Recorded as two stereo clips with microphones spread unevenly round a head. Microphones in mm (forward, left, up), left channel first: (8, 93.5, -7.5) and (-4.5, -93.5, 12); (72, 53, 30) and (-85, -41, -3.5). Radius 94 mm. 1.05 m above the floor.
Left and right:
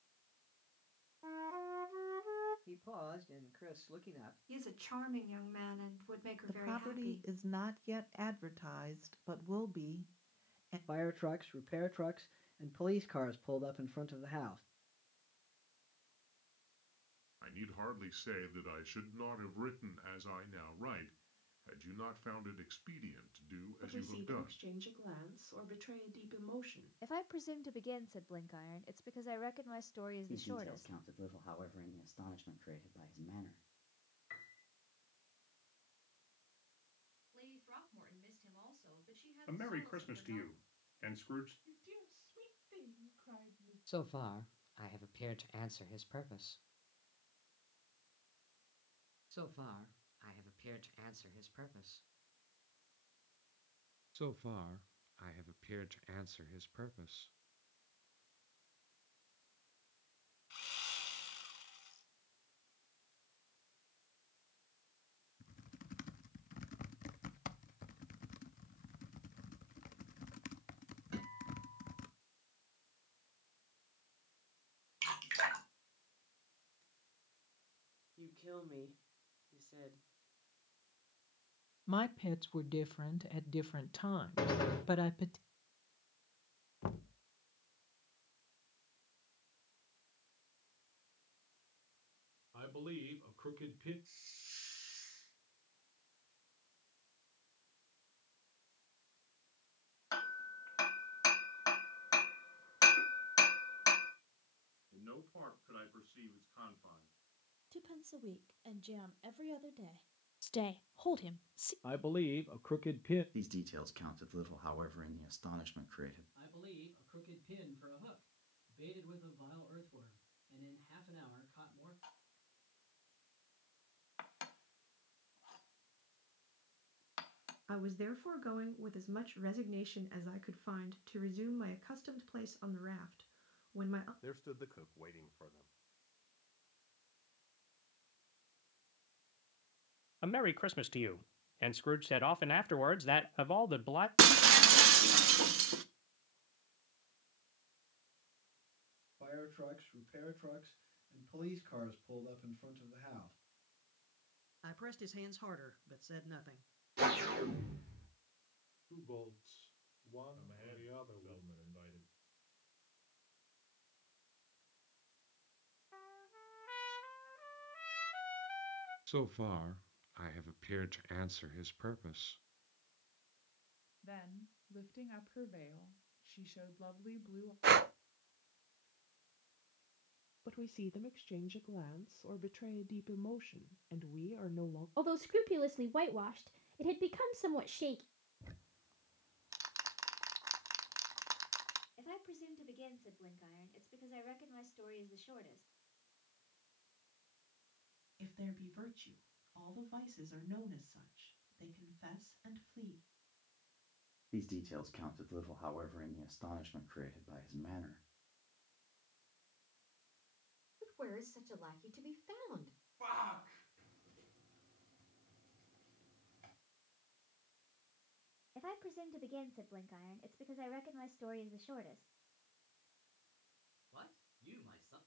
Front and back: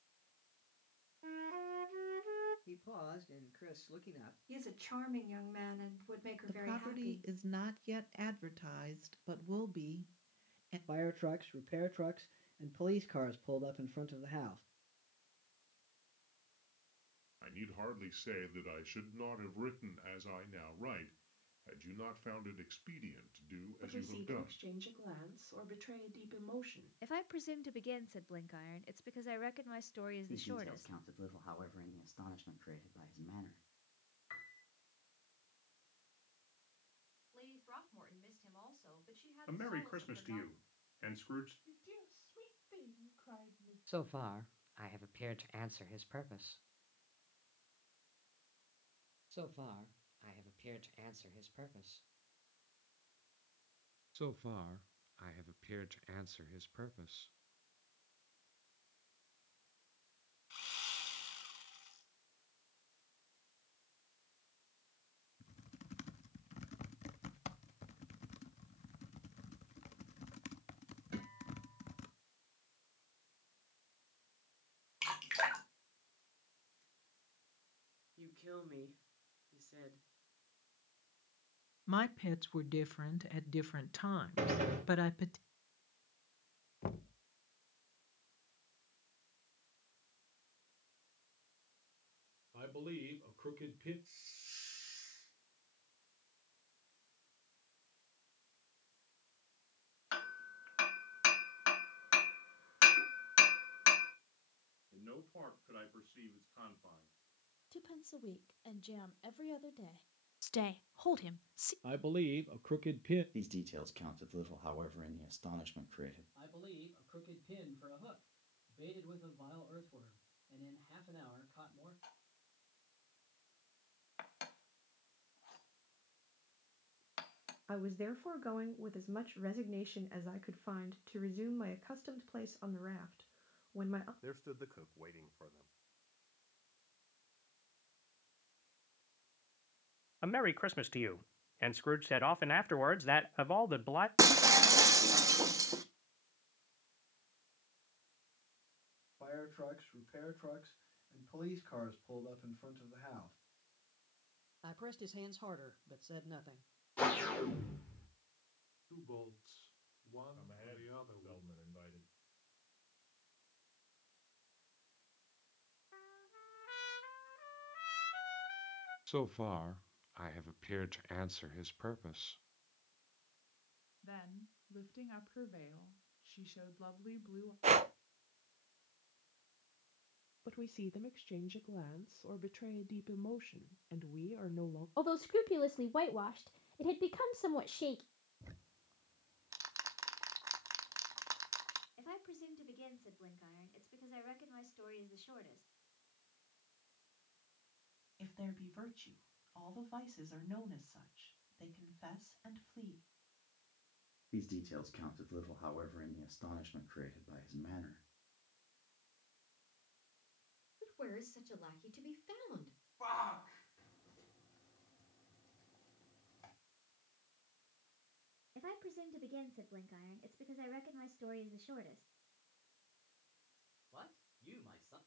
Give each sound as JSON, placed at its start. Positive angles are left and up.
{"t": 1.2, "sound": "a flute", "azimuth_deg": -170, "distance_m": 0.6}
{"t": 2.7, "sound": "a man speaking", "azimuth_deg": -10, "distance_m": 1.6}
{"t": 4.5, "sound": "a woman speaking", "azimuth_deg": -115, "distance_m": 3.0}
{"t": 6.5, "sound": "a woman speaking", "azimuth_deg": -170, "distance_m": 1.1}
{"t": 10.9, "sound": "a man speaking", "azimuth_deg": 180, "distance_m": 0.8}
{"t": 17.4, "sound": "a man speaking", "azimuth_deg": -115, "distance_m": 1.7}
{"t": 23.8, "sound": "a woman speaking", "azimuth_deg": -120, "distance_m": 3.5}
{"t": 27.0, "sound": "a woman speaking", "azimuth_deg": 30, "distance_m": 0.6}
{"t": 30.3, "sound": "a man speaking", "azimuth_deg": 35, "distance_m": 1.3}
{"t": 34.3, "sound": "a piano", "azimuth_deg": 40, "distance_m": 2.5}
{"t": 37.3, "sound": "a woman speaking", "azimuth_deg": -55, "distance_m": 7.0}
{"t": 39.5, "sound": "a man speaking", "azimuth_deg": 50, "distance_m": 1.7}
{"t": 41.6, "sound": "a woman speaking", "azimuth_deg": -50, "distance_m": 5.5}
{"t": 43.9, "sound": "a man speaking", "azimuth_deg": 140, "distance_m": 1.2}
{"t": 49.3, "sound": "a man speaking", "azimuth_deg": -100, "distance_m": 1.5}
{"t": 54.1, "sound": "a man speaking", "azimuth_deg": -130, "distance_m": 0.5}
{"t": 60.5, "sound": "sawing", "azimuth_deg": 50, "distance_m": 2.5}
{"t": 65.4, "sound": "typing on a keyboard", "azimuth_deg": 50, "distance_m": 0.5}
{"t": 71.1, "sound": "a guitar", "azimuth_deg": -105, "distance_m": 4.5}
{"t": 75.0, "sound": "dripping", "azimuth_deg": -65, "distance_m": 3.0}
{"t": 78.2, "sound": "a woman speaking", "azimuth_deg": -160, "distance_m": 2.5}
{"t": 81.9, "sound": "a woman speaking", "azimuth_deg": 30, "distance_m": 0.7}
{"t": 84.4, "sound": "a gunshot", "azimuth_deg": 160, "distance_m": 2.5}
{"t": 86.8, "sound": "knocking", "azimuth_deg": 75, "distance_m": 0.7}
{"t": 92.5, "sound": "a man speaking", "azimuth_deg": -105, "distance_m": 3.0}
{"t": 94.0, "sound": "a hiss", "azimuth_deg": -115, "distance_m": 4.5}
{"t": 100.1, "sound": "hammering", "azimuth_deg": 15, "distance_m": 3.5}
{"t": 104.9, "sound": "a man speaking", "azimuth_deg": -110, "distance_m": 5.0}
{"t": 107.7, "sound": "a woman speaking", "azimuth_deg": -35, "distance_m": 1.0}
{"t": 110.4, "sound": "a woman speaking", "azimuth_deg": 25, "distance_m": 0.5}
{"t": 111.8, "sound": "a man speaking", "azimuth_deg": 165, "distance_m": 0.6}
{"t": 113.3, "sound": "a man speaking", "azimuth_deg": -100, "distance_m": 1.6}
{"t": 116.3, "sound": "a man speaking", "azimuth_deg": -80, "distance_m": 5.5}
{"t": 122.0, "sound": "cutlery clinking", "azimuth_deg": 60, "distance_m": 1.4}
{"t": 127.7, "sound": "a woman speaking", "azimuth_deg": -75, "distance_m": 1.2}
{"t": 134.2, "sound": "a man speaking", "azimuth_deg": 150, "distance_m": 1.1}
{"t": 140.2, "sound": "a man speaking", "azimuth_deg": 120, "distance_m": 0.6}
{"t": 144.2, "sound": "breaking glass", "azimuth_deg": -75, "distance_m": 0.8}
{"t": 149.2, "sound": "a man speaking", "azimuth_deg": -50, "distance_m": 5.5}
{"t": 154.6, "sound": "a man speaking", "azimuth_deg": -95, "distance_m": 1.0}
{"t": 157.0, "sound": "a whoosh", "azimuth_deg": -50, "distance_m": 3.5}
{"t": 158.9, "sound": "a man speaking", "azimuth_deg": 35, "distance_m": 3.0}
{"t": 160.3, "sound": "a man speaking", "azimuth_deg": -45, "distance_m": 5.5}
{"t": 165.9, "sound": "a trumpet", "azimuth_deg": 5, "distance_m": 1.2}
{"t": 169.1, "sound": "a man speaking", "azimuth_deg": -70, "distance_m": 0.7}
{"t": 174.0, "sound": "a woman speaking", "azimuth_deg": 45, "distance_m": 1.6}
{"t": 177.6, "sound": "breathing", "azimuth_deg": -90, "distance_m": 0.6}
{"t": 180.4, "sound": "a woman speaking", "azimuth_deg": 65, "distance_m": 0.7}
{"t": 185.0, "sound": "a woman speaking", "azimuth_deg": -35, "distance_m": 0.6}
{"t": 188.4, "sound": "ticking", "azimuth_deg": -70, "distance_m": 0.5}
{"t": 192.0, "sound": "a woman speaking", "azimuth_deg": 30, "distance_m": 2.5}
{"t": 198.2, "sound": "a woman speaking", "azimuth_deg": -55, "distance_m": 7.0}
{"t": 204.3, "sound": "a man speaking", "azimuth_deg": -5, "distance_m": 2.0}
{"t": 210.8, "sound": "a woman speaking", "azimuth_deg": -15, "distance_m": 4.0}
{"t": 213.0, "sound": "a shout", "azimuth_deg": -45, "distance_m": 3.5}
{"t": 218.6, "sound": "a woman speaking", "azimuth_deg": 180, "distance_m": 1.1}
{"t": 223.9, "sound": "a man speaking", "azimuth_deg": -65, "distance_m": 5.0}